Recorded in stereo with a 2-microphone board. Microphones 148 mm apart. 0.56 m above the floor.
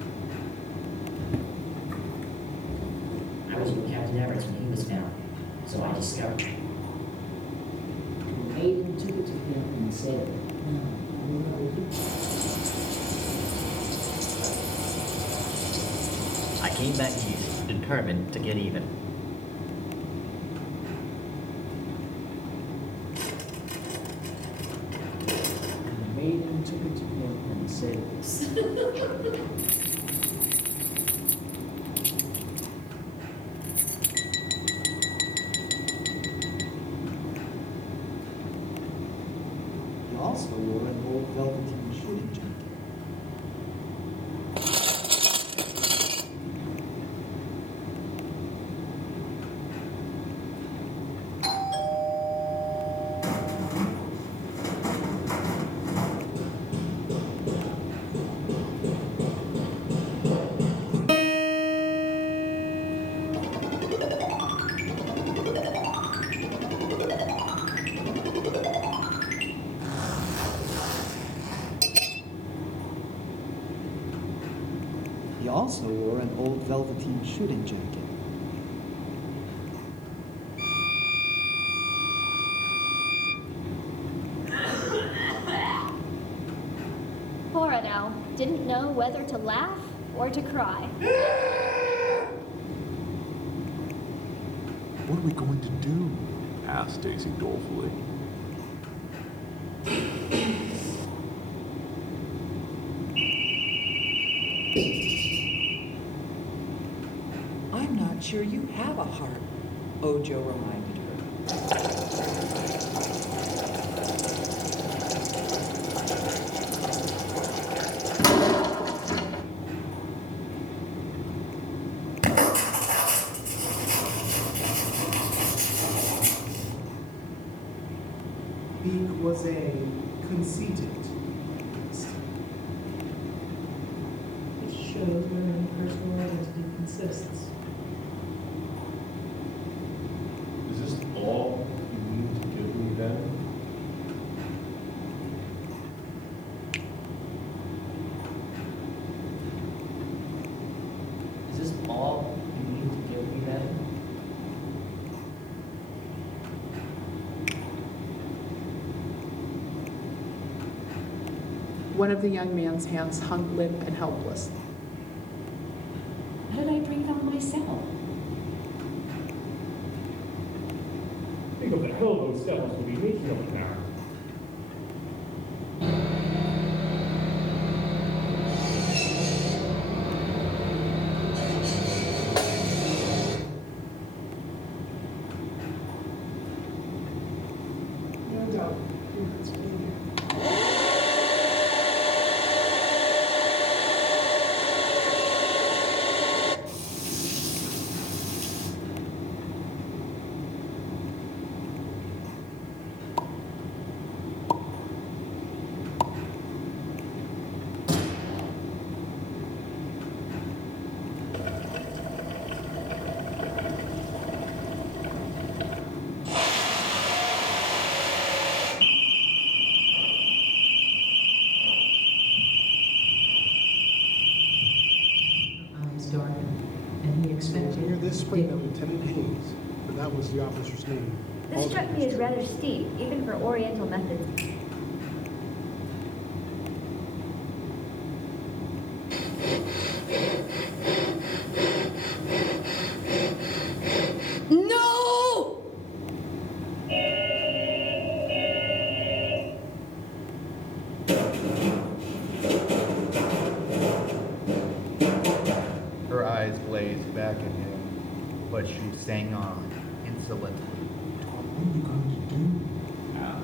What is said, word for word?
I was with Captain Everett when he was found, so I discovered it. Aiden took it to him and said, no, I came back east, determined to get even. Aiden took it to him and said, he also wore an old velveteen shooting jacket. He also wore an old velveteen shooting jacket. Poor Adele didn't know whether to laugh or to cry. What are we going to do? Asked Daisy dolefully. I'm not sure you have a heart, Ojo reminded her. Beak was a conceited beast. It shows where any personal identity consists. Is this all you need to give me then? Is this all you need to give me then? One of the young man's hands hung limp and helpless. How did I bring it on myself? Think of the hell those devils will be making of it now. No doubt. Near this spring of Lieutenant Hayes, but that was the officer's name. This struck me as rather steep, even for Oriental methods. No! Her eyes blazed back at him, but she sang on insolently. What are you going to do?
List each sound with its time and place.
1.2 s footsteps: 15° right (ahead or behind), 0.7 m; by 3.3 s 35° left (ahead or behind), 0.8 m
3.5 s a man speaking: 70° right (ahead or behind), 7 m
6.4 s a finger snap: 35° right (ahead or behind), 7 m
8.3 s a man speaking: 35° right (ahead or behind), 8 m
11.9 s frying: 40° right (ahead or behind), 6 m
16.6 s a man speaking: 10° left (ahead or behind), 2 m
23.1 s a drawer: 60° left (ahead or behind), 2 m
25.9 s a man speaking: 20° left (ahead or behind), 1.2 m
28.2 s a giggle: 50° right (ahead or behind), 5.5 m
29.6 s keys jangling: 10° left (ahead or behind), 0.5 m
34.1 s tapping: 65° left (ahead or behind), 0.8 m
40.1 s a man speaking: 45° left (ahead or behind), 1.7 m
44.6 s dishes clattering: 40° right (ahead or behind), 0.5 m
51.4 s a doorbell: 50° right (ahead or behind), 8 m
53.2 s a rattle: 20° left (ahead or behind), 2.5 m
56.4 s hammering: 35° right (ahead or behind), 7.5 m
61.1 s a guitar: 45° right (ahead or behind), 2 m
63.3 s a ringtone: 55° right (ahead or behind), 5 m
69.8 s a zipper: 20° right (ahead or behind), 4.5 m
71.8 s a bell: 55° right (ahead or behind), 0.6 m
75.4 s a man speaking: 40° right (ahead or behind), 0.8 m
80.6 s a violin: 80° left, 0.6 m
84.5 s a cough: 10° right (ahead or behind), 4.5 m
87.5 s a woman speaking: 40° left (ahead or behind), 1.2 m
91.0 s a scream: 75° right (ahead or behind), 3.5 m
95.1 s a man speaking: 30° right (ahead or behind), 0.9 m
99.8 s throat clearing: 60° right (ahead or behind), 1.2 m
103.2 s an alarm: 45° right (ahead or behind), 9 m
104.8 s writing: 65° right (ahead or behind), 7.5 m
107.7 s a woman speaking: 55° left (ahead or behind), 1.1 m
111.5 s boiling: 20° left (ahead or behind), 5 m
118.2 s a door slam: 25° left (ahead or behind), 0.9 m
122.2 s writing: 70° right (ahead or behind), 3 m
128.8 s a man speaking: 15° right (ahead or behind), 4 m
134.6 s a woman speaking: 65° right (ahead or behind), 5 m
140.7 s a man speaking: 30° right (ahead or behind), 8 m
146.7 s a finger snap: 5° right (ahead or behind), 0.8 m
151.5 s a man speaking: 20° right (ahead or behind), 4.5 m
157.5 s a finger snap: 55° left (ahead or behind), 0.9 m
161.9 s a woman speaking: 20° left (ahead or behind), 1.0 m
166.5 s a woman speaking: 40° right (ahead or behind), 3.5 m
171.6 s a man speaking: 60° right (ahead or behind), 2.5 m
175.8 s sawing: 40° right (ahead or behind), 5.5 m
182.4 s a snare drum: 25° left (ahead or behind), 0.9 m
188.3 s a woman speaking: 85° right, 6.5 m
190.2 s a hair dryer: 40° left (ahead or behind), 0.6 m
196.7 s frying: 50° right (ahead or behind), 6.5 m
203.2 s a pop: 40° left (ahead or behind), 0.6 m
207.9 s a gunshot: 25° right (ahead or behind), 7 m
211.3 s boiling: 55° left (ahead or behind), 2 m
216.2 s a scream: 40° right (ahead or behind), 2 m
218.8 s an alarm: 20° left (ahead or behind), 2.5 m
225.6 s a woman speaking: centre (ahead or behind), 5.5 m
227.5 s a man speaking: 20° left (ahead or behind), 1.4 m
231.5 s a woman speaking: 10° left (ahead or behind), 2.5 m
234.4 s a finger snap: 20° left (ahead or behind), 3.5 m
239.1 s breathing: 70° left (ahead or behind), 1.2 m
244.5 s a shout: 25° left (ahead or behind), 0.8 m
246.9 s an alarm: 70° right (ahead or behind), 7.5 m
251.1 s a rattle: 40° right (ahead or behind), 8.5 m
256.1 s a man speaking: 10° right (ahead or behind), 1.2 m
261.5 s a man speaking: 45° right (ahead or behind), 2.5 m